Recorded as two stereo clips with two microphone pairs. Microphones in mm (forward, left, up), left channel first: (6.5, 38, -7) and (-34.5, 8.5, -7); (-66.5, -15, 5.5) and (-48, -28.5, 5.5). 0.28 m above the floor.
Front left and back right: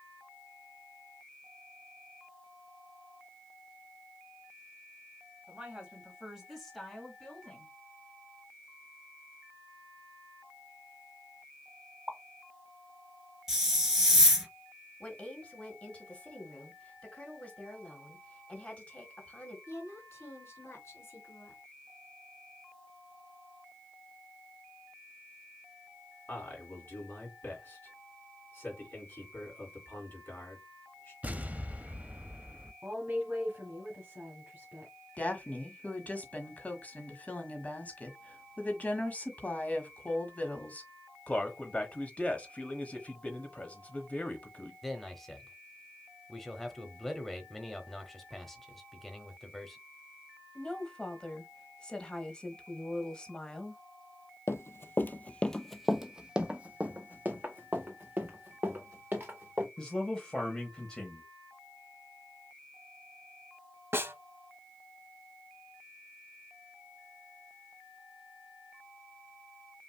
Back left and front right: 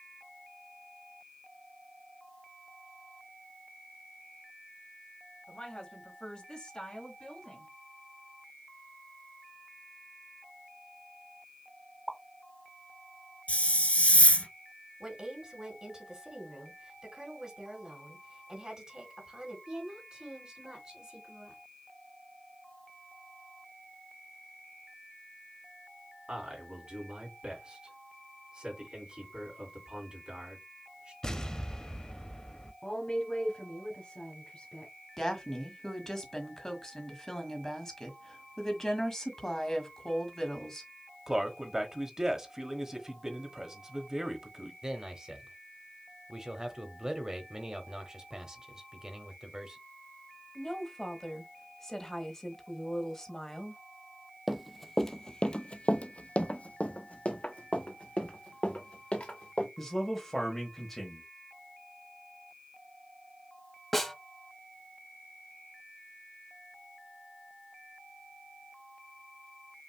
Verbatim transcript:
But my husband prefers this style of building. When Ames went into the sitting room, the Colonel was there alone and had to take upon him. He had not changed much as he grew up. I will do my best, said the innkeeper of the Pont du Gard. All made way for me with a silent respect. Daphne, who had just been coaxed into filling a basket with a generous supply of cold victuals. Clark went back to his desk, feeling as if he'd been in the presence of a very peculiar... Then I said, we shall have to obliterate many obnoxious passages, beginning with diverse... No, Father, said Hyacinth with a little smile. His love of farming continued.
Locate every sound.
5.5 s a woman speaking: 165° left, 1.7 m; by 7.7 s 105° left, 1.9 m
12.1 s a pop: 80° right, 0.8 m
13.5 s a hiss: 135° left, 1.0 m
15.0 s a woman speaking: 10° left, 1.7 m
19.7 s a woman speaking: 20° left, 3 m
26.3 s a man speaking: 10° left, 2.5 m
31.2 s an explosion: straight behind, 0.5 m
32.8 s a woman speaking: 175° left, 1.4 m
35.2 s a woman speaking: 85° left, 1.4 m
41.3 s a man speaking: 15° left, 1.1 m
44.8 s a man speaking: 40° right, 0.9 m
50.5 s a woman speaking: 95° left, 1.1 m
54.5 s running footsteps: 50° left, 0.6 m; by 59.7 s 170° left, 2.5 m
59.8 s a man speaking: 85° left, 1.2 m
63.9 s a snare drum: 140° right, 0.7 m